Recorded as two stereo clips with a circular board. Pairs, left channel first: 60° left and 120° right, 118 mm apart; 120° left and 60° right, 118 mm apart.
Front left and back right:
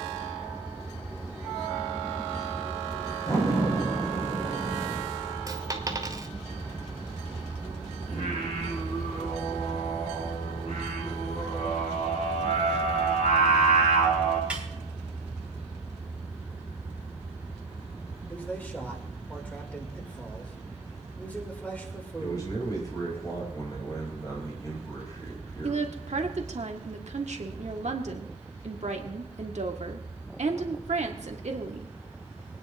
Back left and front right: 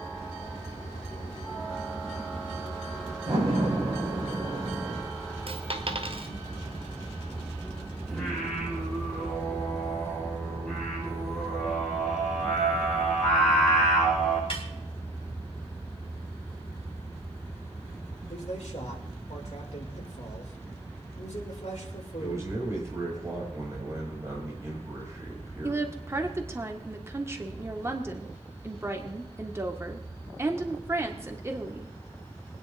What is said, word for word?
Shot or trapped in pitfalls, using the flesh for food. It was nearly three o'clock when they landed on the Inverary Pier. He lived part of the time in the country near London, in Brighton, in Dover, and in France and Italy.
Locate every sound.
3.3 s a door slam: 5° right, 4.5 m
5.5 s a dropped coin: 70° right, 1.0 m
8.1 s singing: 35° left, 7 m
14.5 s a snare drum: 160° left, 2.5 m
18.3 s a man speaking: 135° left, 2.5 m
22.2 s a man speaking: 5° left, 5 m
25.6 s a woman speaking: 125° right, 1.5 m